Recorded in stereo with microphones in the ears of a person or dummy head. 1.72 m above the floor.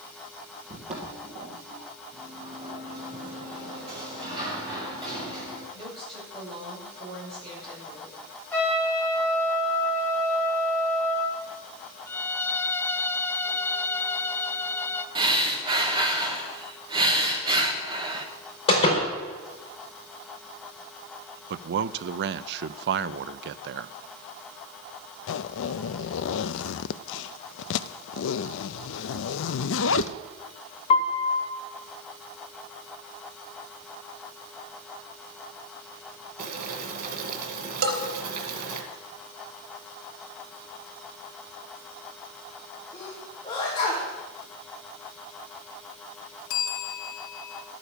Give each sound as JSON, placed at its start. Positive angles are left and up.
{"t": 0.7, "sound": "footsteps", "side_deg": -30, "distance_m": 2.5}
{"t": 2.1, "sound": "a sliding door", "side_deg": -25, "distance_m": 7.5}
{"t": 5.7, "sound": "a woman speaking", "side_deg": -25, "distance_m": 5.5}
{"t": 8.5, "sound": "a trumpet", "side_deg": 15, "distance_m": 6.5}
{"t": 12.1, "sound": "a violin", "side_deg": 10, "distance_m": 0.7}
{"t": 15.2, "sound": "breathing", "side_deg": -25, "distance_m": 1.5}
{"t": 18.7, "sound": "a door slam", "side_deg": 35, "distance_m": 4.5}
{"t": 21.5, "sound": "a man speaking", "side_deg": -60, "distance_m": 0.5}
{"t": 25.3, "sound": "a zipper", "side_deg": 70, "distance_m": 0.5}
{"t": 30.9, "sound": "a piano", "side_deg": 35, "distance_m": 1.7}
{"t": 36.4, "sound": "boiling", "side_deg": -50, "distance_m": 2.0}
{"t": 37.8, "sound": "a bell", "side_deg": -65, "distance_m": 4.5}
{"t": 42.9, "sound": "a sneeze", "side_deg": 25, "distance_m": 3.0}
{"t": 46.5, "sound": "a bell", "side_deg": 80, "distance_m": 1.5}